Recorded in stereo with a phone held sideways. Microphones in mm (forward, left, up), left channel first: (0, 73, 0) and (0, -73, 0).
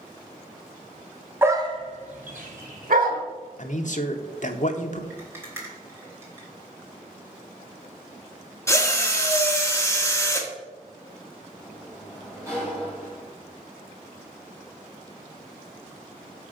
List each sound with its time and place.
1.4 s a dog barking: 15° right (ahead or behind), 1.0 m; by 3.2 s 75° right (ahead or behind), 2.5 m
3.6 s a man speaking: 60° left (ahead or behind), 0.9 m
5.1 s a rattle: 15° right (ahead or behind), 3 m
8.7 s a drill: 20° left (ahead or behind), 1.2 m
11.6 s a sliding door: 15° right (ahead or behind), 3.5 m